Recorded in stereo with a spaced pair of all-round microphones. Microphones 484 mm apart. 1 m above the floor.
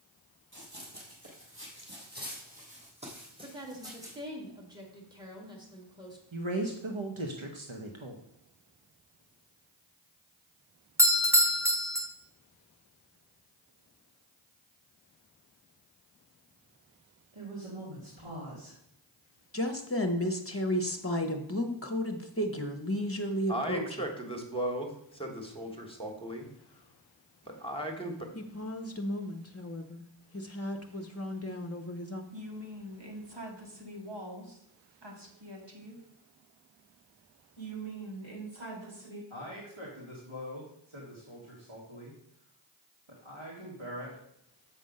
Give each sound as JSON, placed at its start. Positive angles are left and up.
{"t": 0.5, "sound": "running footsteps", "side_deg": -40, "distance_m": 1.9}
{"t": 3.4, "sound": "a woman speaking", "side_deg": -10, "distance_m": 1.9}
{"t": 6.3, "sound": "a woman speaking", "side_deg": -70, "distance_m": 0.9}
{"t": 11.0, "sound": "a doorbell", "side_deg": -5, "distance_m": 0.9}
{"t": 17.3, "sound": "a woman speaking", "side_deg": -75, "distance_m": 2.0}
{"t": 19.5, "sound": "a woman speaking", "side_deg": 30, "distance_m": 0.9}
{"t": 23.5, "sound": "a man speaking", "side_deg": 10, "distance_m": 1.4}
{"t": 28.4, "sound": "a woman speaking", "side_deg": 30, "distance_m": 0.6}
{"t": 32.3, "sound": "a woman speaking", "side_deg": -60, "distance_m": 1.8}
{"t": 37.6, "sound": "a woman speaking", "side_deg": -70, "distance_m": 3.5}
{"t": 39.3, "sound": "a man speaking", "side_deg": -70, "distance_m": 2.0}